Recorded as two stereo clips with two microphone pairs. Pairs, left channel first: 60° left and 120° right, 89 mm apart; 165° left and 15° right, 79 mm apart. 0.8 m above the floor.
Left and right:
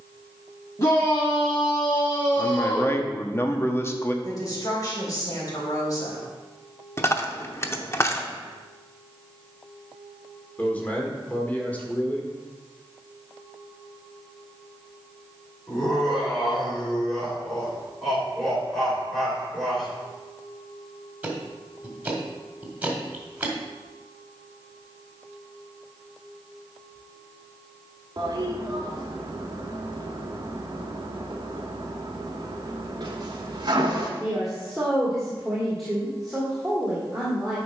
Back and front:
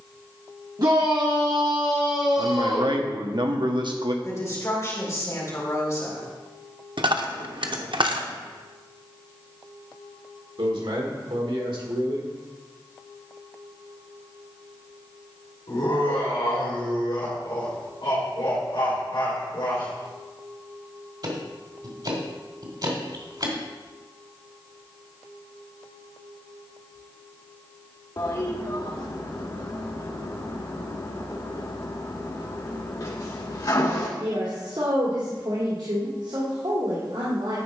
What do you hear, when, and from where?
0.8 s a shout: 10° left, 1.9 m; by 3.0 s 80° left, 2.5 m
2.4 s a man speaking: straight ahead, 0.9 m
4.2 s a woman speaking: 110° left, 3.5 m
7.0 s a dropped coin: straight ahead, 0.7 m
10.6 s a man speaking: 15° right, 1.7 m
15.7 s laughter: 145° left, 3 m
21.2 s ticking: 45° right, 1.7 m
28.2 s a toilet flushing: 160° right, 1.3 m
34.2 s a woman speaking: 30° right, 2 m